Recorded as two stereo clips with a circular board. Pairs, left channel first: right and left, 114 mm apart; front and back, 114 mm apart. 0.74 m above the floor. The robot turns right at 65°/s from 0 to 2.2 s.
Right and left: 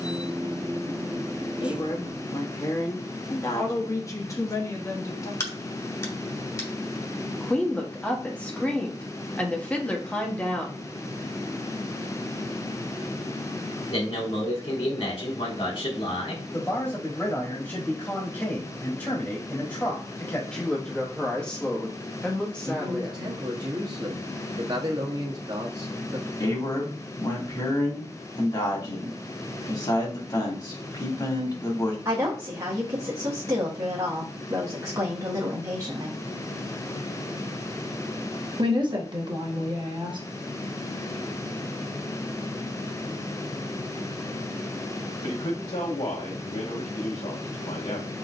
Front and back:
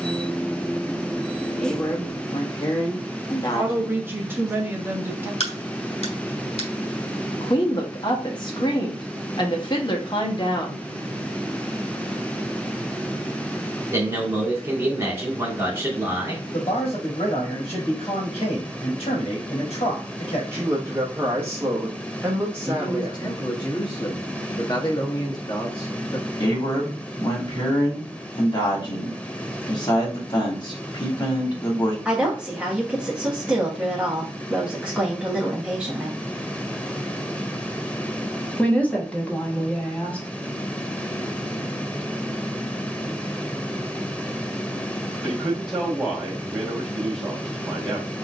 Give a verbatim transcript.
Hayward, Mark Heron, and Auto reaching too many of them to touch. Queen looked up and screamed, and the fiddler climbed down. Then no motive can be imagined why God should lie. The bars of the gridiron should be concave and terminate in a trough to catch. She lifted up her eyes slowly and looked sadly at the temple of Jerusalem, the Babylonians' gods. Hayward went peering and dodging beside the fence, peeping into the bush. I don't see how you could sit so still through it all, Rose exclaimed a little impatiently. When is that deadline, may I ask? They couldn't tell why, and then it was produced off just find out.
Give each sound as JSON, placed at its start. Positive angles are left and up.
{"t": 1.6, "sound": "a man speaking", "azimuth_deg": -80, "distance_m": 1.1}
{"t": 3.5, "sound": "a woman speaking", "azimuth_deg": -125, "distance_m": 0.8}
{"t": 5.4, "sound": "a crack", "azimuth_deg": -25, "distance_m": 1.3}
{"t": 7.3, "sound": "a woman speaking", "azimuth_deg": -15, "distance_m": 1.1}
{"t": 13.9, "sound": "a man speaking", "azimuth_deg": -115, "distance_m": 2.0}
{"t": 16.5, "sound": "a man speaking", "azimuth_deg": -25, "distance_m": 1.3}
{"t": 20.5, "sound": "a man speaking", "azimuth_deg": -155, "distance_m": 1.0}
{"t": 22.6, "sound": "a man speaking", "azimuth_deg": 45, "distance_m": 0.9}
{"t": 26.4, "sound": "a man speaking", "azimuth_deg": -45, "distance_m": 2.0}
{"t": 32.0, "sound": "a woman speaking", "azimuth_deg": 105, "distance_m": 1.1}
{"t": 38.6, "sound": "a woman speaking", "azimuth_deg": 70, "distance_m": 1.0}
{"t": 45.2, "sound": "a man speaking", "azimuth_deg": -90, "distance_m": 1.6}